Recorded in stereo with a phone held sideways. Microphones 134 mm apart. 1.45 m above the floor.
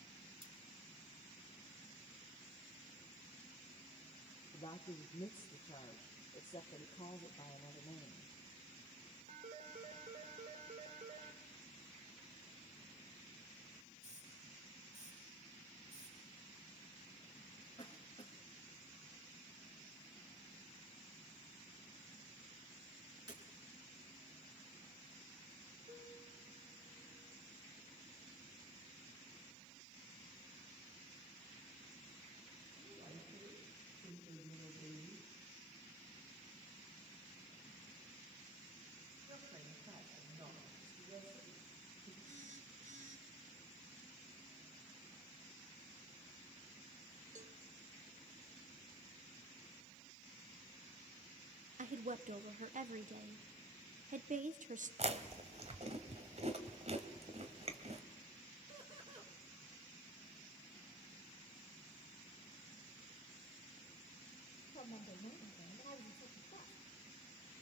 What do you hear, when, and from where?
0.4 s cutlery clinking: 40° right (ahead or behind), 2.5 m
4.5 s a woman speaking: 40° left (ahead or behind), 1.5 m
9.3 s a phone ringing: 65° right (ahead or behind), 3 m
14.0 s a hiss: 60° right (ahead or behind), 5.5 m
17.8 s a cough: 40° left (ahead or behind), 2.5 m
23.3 s breaking glass: 30° right (ahead or behind), 5 m
25.9 s a piano: 85° right, 7.5 m
32.7 s a woman speaking: 60° right (ahead or behind), 7 m
39.3 s a woman speaking: 40° right (ahead or behind), 6 m
42.2 s a phone buzzing: 70° right (ahead or behind), 2.5 m
47.4 s a cowbell: 60° right (ahead or behind), 2.0 m
51.8 s a woman speaking: 70° right (ahead or behind), 1.2 m
55.0 s chewing: 55° right (ahead or behind), 1.9 m
58.7 s laughter: 40° right (ahead or behind), 5.5 m
64.7 s a woman speaking: 75° left (ahead or behind), 1.5 m